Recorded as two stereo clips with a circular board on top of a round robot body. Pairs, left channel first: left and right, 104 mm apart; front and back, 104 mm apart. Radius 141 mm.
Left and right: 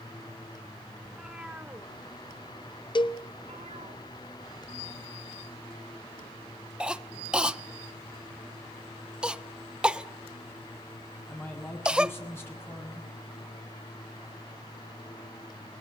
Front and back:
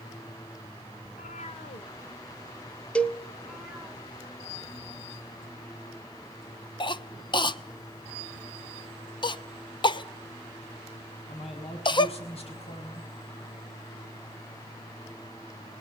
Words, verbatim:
Am I allowed to do so, Mister Corbin?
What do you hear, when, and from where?
1.0 s a cat meowing: straight ahead, 2 m; by 4.0 s 95° right, 2.0 m
3.0 s a cowbell: 75° left, 1.3 m
6.8 s a cough: 10° right, 1.2 m
11.3 s a man speaking: 20° left, 6 m